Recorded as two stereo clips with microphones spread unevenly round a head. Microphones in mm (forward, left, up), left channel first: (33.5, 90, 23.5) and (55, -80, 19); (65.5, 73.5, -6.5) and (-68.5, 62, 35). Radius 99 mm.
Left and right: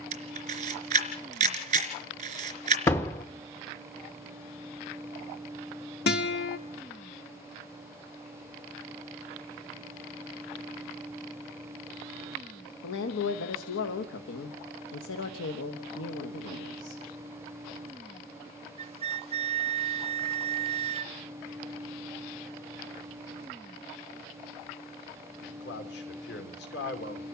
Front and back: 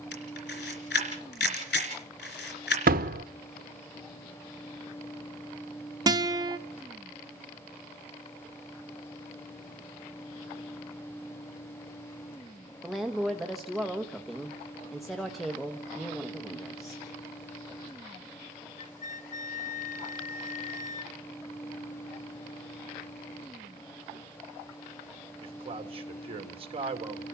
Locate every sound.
0.1 s a camera shutter: 35° right, 3 m
2.9 s a door slam: 175° left, 0.6 m
6.1 s a guitar: 135° left, 1.3 m
12.8 s a woman speaking: 95° left, 1.3 m
18.8 s a flute: 30° right, 0.8 m
25.4 s a man speaking: 135° left, 3 m